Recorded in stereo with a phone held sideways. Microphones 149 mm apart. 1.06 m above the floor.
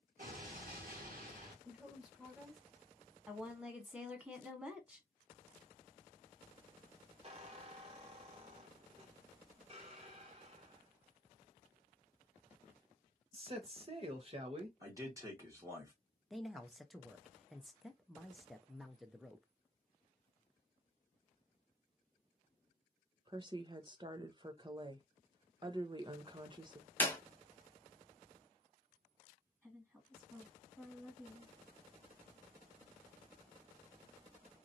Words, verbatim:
In Pilgrim's Progress, a one-legged sailor can't know much. Set sail, shall we? I did take his life. They now set to work and step by step mounted the rope. Percy had started for Calais, utterly unconscious of... Heaven help us both, for I love you.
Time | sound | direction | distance
0.2 | an explosion | 60° right (ahead or behind) | 1.5 m
1.6 | a woman speaking | 5° right (ahead or behind) | 1.4 m
3.3 | a woman speaking | 10° right (ahead or behind) | 1.0 m
7.2 | a squeak | 40° right (ahead or behind) | 0.9 m
13.3 | a man speaking | 40° right (ahead or behind) | 0.9 m
14.8 | a man speaking | 20° right (ahead or behind) | 1.6 m
16.3 | a man speaking | centre (ahead or behind) | 0.5 m
23.3 | a woman speaking | 30° right (ahead or behind) | 0.6 m
27.0 | a clap | 10° left (ahead or behind) | 0.8 m
29.6 | a woman speaking | 10° right (ahead or behind) | 2 m